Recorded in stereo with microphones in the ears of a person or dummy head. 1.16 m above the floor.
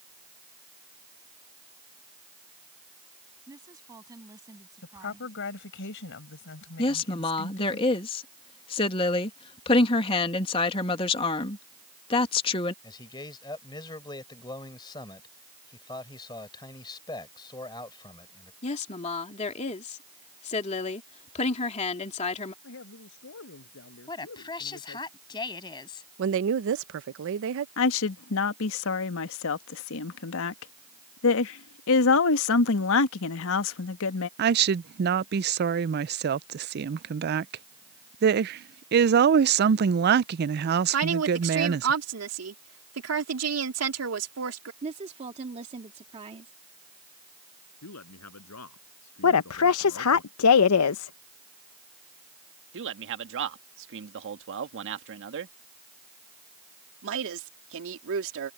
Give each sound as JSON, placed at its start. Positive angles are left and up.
{"t": 3.5, "sound": "a woman speaking", "side_deg": -15}
{"t": 4.8, "sound": "a woman speaking", "side_deg": 60}
{"t": 6.8, "sound": "a woman speaking", "side_deg": 25}
{"t": 12.8, "sound": "a man speaking", "side_deg": 20}
{"t": 18.6, "sound": "a woman speaking", "side_deg": 35}
{"t": 22.6, "sound": "a man speaking", "side_deg": 65}
{"t": 24.1, "sound": "a woman speaking", "side_deg": 20}
{"t": 26.2, "sound": "a woman speaking", "side_deg": -60}
{"t": 27.8, "sound": "a woman speaking", "side_deg": 65}
{"t": 34.4, "sound": "a woman speaking", "side_deg": -55}
{"t": 40.9, "sound": "a woman speaking", "side_deg": -80}
{"t": 44.8, "sound": "a woman speaking", "side_deg": -40}
{"t": 47.8, "sound": "a man speaking", "side_deg": 85}
{"t": 49.2, "sound": "a woman speaking", "side_deg": 75}
{"t": 52.7, "sound": "a man speaking", "side_deg": -75}
{"t": 57.0, "sound": "a woman speaking", "side_deg": -75}